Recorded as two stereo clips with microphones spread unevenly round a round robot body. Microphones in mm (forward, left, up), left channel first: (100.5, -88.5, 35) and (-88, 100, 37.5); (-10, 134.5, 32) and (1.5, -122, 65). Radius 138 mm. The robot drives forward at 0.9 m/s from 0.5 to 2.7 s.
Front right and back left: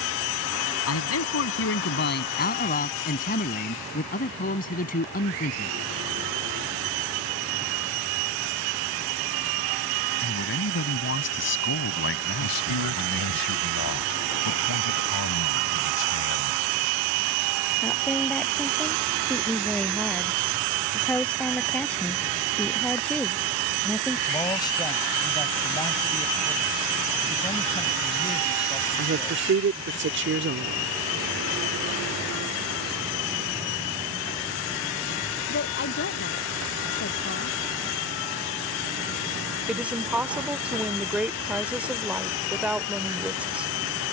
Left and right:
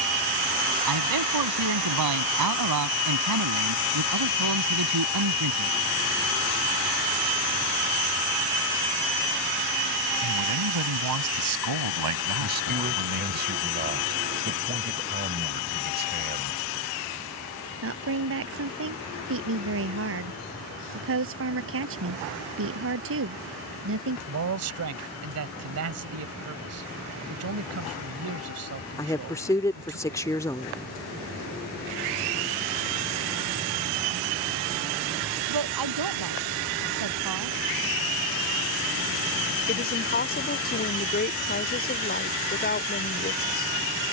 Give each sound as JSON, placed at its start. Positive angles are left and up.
{"t": 0.9, "sound": "a man speaking", "azimuth_deg": -85}
{"t": 10.2, "sound": "a man speaking", "azimuth_deg": -95}
{"t": 12.4, "sound": "a man speaking", "azimuth_deg": -30}
{"t": 17.8, "sound": "a woman speaking", "azimuth_deg": -130}
{"t": 24.3, "sound": "a man speaking", "azimuth_deg": -120}
{"t": 29.0, "sound": "a woman speaking", "azimuth_deg": 160}
{"t": 35.5, "sound": "a woman speaking", "azimuth_deg": -100}
{"t": 39.7, "sound": "a woman speaking", "azimuth_deg": 50}